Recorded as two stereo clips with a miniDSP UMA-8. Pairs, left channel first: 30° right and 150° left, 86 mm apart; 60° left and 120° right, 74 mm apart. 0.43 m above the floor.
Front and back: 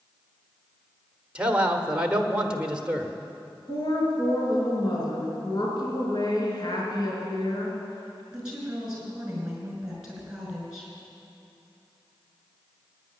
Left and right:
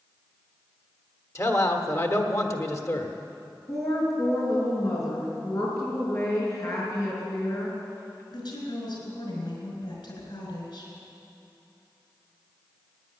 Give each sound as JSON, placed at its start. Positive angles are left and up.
{"t": 1.4, "sound": "a man speaking", "azimuth_deg": 75, "distance_m": 1.3}
{"t": 3.7, "sound": "a woman speaking", "azimuth_deg": 15, "distance_m": 5.0}
{"t": 8.3, "sound": "a woman speaking", "azimuth_deg": 70, "distance_m": 5.0}